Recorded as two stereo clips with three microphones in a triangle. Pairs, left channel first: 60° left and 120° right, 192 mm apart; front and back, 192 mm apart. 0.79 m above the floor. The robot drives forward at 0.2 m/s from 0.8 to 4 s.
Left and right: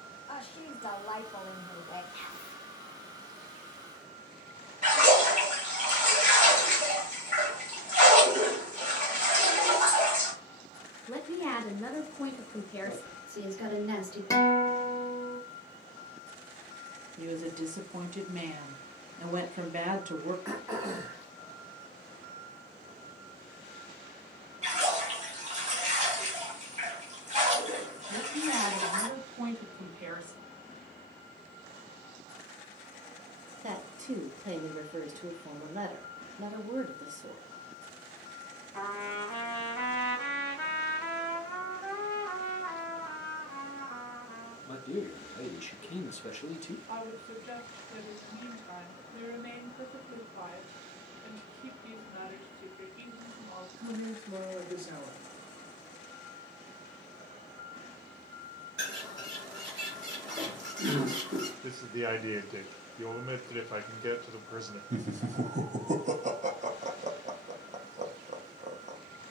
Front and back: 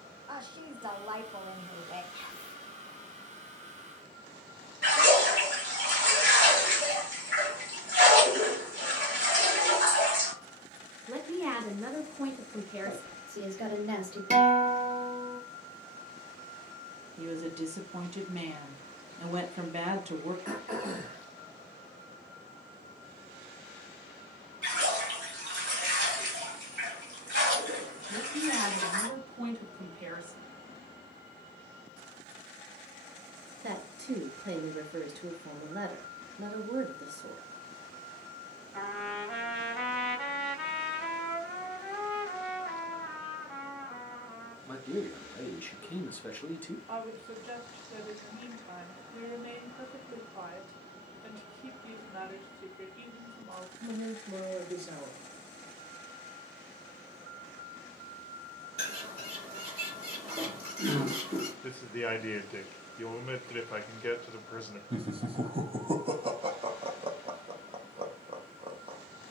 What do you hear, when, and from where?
0.3 s a woman speaking: 115° left, 0.7 m; by 2.0 s 130° left, 0.8 m
2.1 s whispering: 120° right, 2.5 m; by 2.6 s 125° right, 2.5 m
4.8 s a splash: 165° right, 1.6 m
11.1 s a woman speaking: 115° left, 0.8 m
12.8 s a woman speaking: 150° right, 2.5 m
14.3 s a guitar: 130° left, 0.8 m
17.2 s a woman speaking: 145° right, 0.8 m
20.4 s throat clearing: 175° left, 1.1 m
24.6 s a splash: 170° right, 1.3 m
28.1 s a woman speaking: 135° right, 2.5 m
33.6 s a woman speaking: 165° right, 0.9 m
38.7 s a trumpet: 95° right, 1.9 m
44.6 s a man speaking: 75° left, 0.7 m
46.9 s a woman speaking: 130° right, 2.5 m
53.8 s a man speaking: 155° right, 1.4 m
58.8 s a bird: 120° right, 2.5 m
61.6 s a man speaking: 75° right, 0.6 m
64.9 s laughter: 140° right, 0.6 m